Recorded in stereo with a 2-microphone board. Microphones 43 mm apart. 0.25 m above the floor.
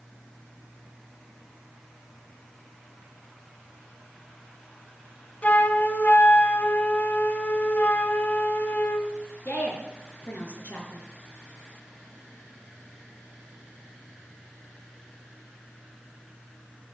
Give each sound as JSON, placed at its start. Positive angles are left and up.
{"t": 5.4, "sound": "a flute", "side_deg": 40, "distance_m": 0.9}
{"t": 9.4, "sound": "a woman speaking", "side_deg": 40, "distance_m": 4.0}